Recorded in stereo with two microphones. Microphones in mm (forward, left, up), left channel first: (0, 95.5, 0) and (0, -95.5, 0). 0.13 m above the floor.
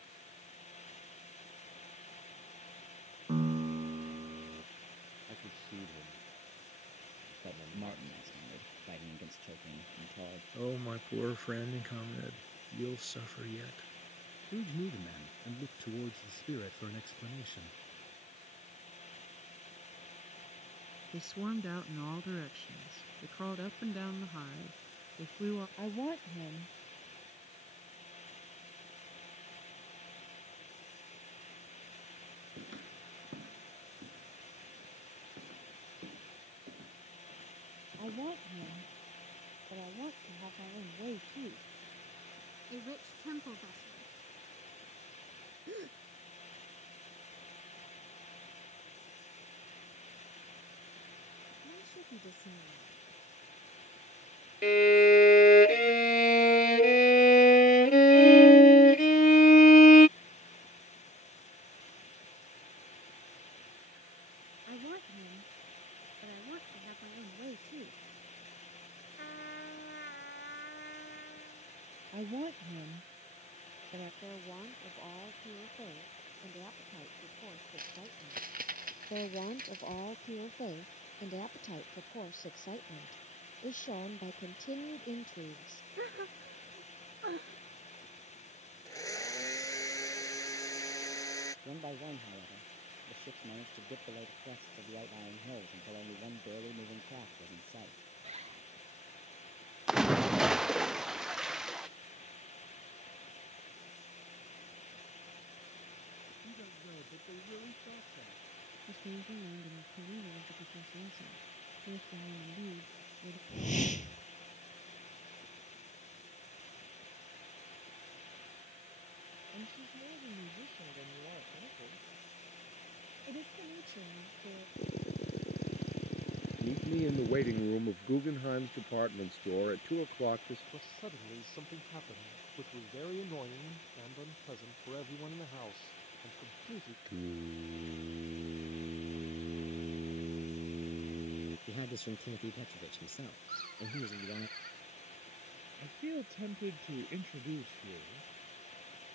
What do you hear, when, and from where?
3.3 s a piano: 35° right (ahead or behind)
5.3 s a man speaking: 25° right (ahead or behind)
7.4 s a man speaking: 40° right (ahead or behind)
10.5 s a man speaking: centre (ahead or behind)
14.5 s a man speaking: 25° left (ahead or behind)
21.1 s a woman speaking: centre (ahead or behind)
25.8 s a woman speaking: 10° left (ahead or behind)
32.6 s footsteps: 80° right
38.0 s a woman speaking: 40° right (ahead or behind)
42.7 s a woman speaking: 15° right (ahead or behind)
45.7 s a gasp: 70° right (ahead or behind)
51.6 s a woman speaking: 75° left (ahead or behind)
54.6 s a violin: 50° left (ahead or behind)
64.7 s a woman speaking: 70° right (ahead or behind)
69.2 s a trumpet: 65° left (ahead or behind)
72.1 s a woman speaking: 40° right (ahead or behind)
74.2 s a woman speaking: 10° left (ahead or behind)
77.8 s keys jangling: 50° right (ahead or behind)
79.1 s a woman speaking: 40° left (ahead or behind)
86.0 s a gasp: 75° right (ahead or behind)
88.8 s a blender: 20° left (ahead or behind)
91.7 s a man speaking: 30° right (ahead or behind)
98.2 s a bird: 35° right (ahead or behind)
99.9 s a splash: 5° right (ahead or behind)
106.4 s a man speaking: 65° left (ahead or behind)
108.9 s a woman speaking: 40° right (ahead or behind)
113.5 s a whoosh: 40° left (ahead or behind)
119.5 s a woman speaking: 50° right (ahead or behind)
123.3 s a woman speaking: 60° right (ahead or behind)
124.8 s a drill: 60° left (ahead or behind)
126.6 s a man speaking: 60° left (ahead or behind)
130.7 s a man speaking: 25° left (ahead or behind)
137.1 s singing: 25° right (ahead or behind)
141.7 s a man speaking: 30° left (ahead or behind)
143.5 s laughter: 50° right (ahead or behind)
145.8 s a man speaking: 60° right (ahead or behind)